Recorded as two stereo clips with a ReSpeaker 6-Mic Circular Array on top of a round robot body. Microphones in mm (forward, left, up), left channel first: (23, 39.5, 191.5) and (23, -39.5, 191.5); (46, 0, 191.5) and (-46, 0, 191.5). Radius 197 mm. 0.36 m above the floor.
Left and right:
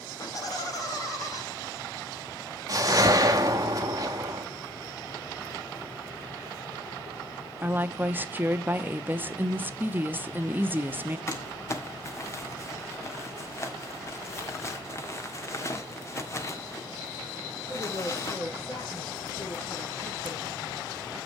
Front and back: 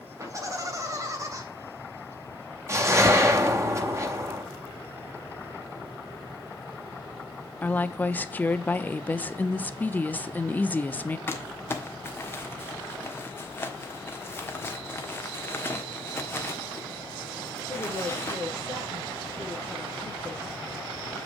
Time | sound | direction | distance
0.2 | laughter | 130° left | 3.5 m
2.7 | a whoosh | 125° right | 1.7 m
7.6 | a woman speaking | 50° right | 0.9 m
11.3 | crumpling | 55° left | 1.8 m
17.7 | a woman speaking | 130° left | 5 m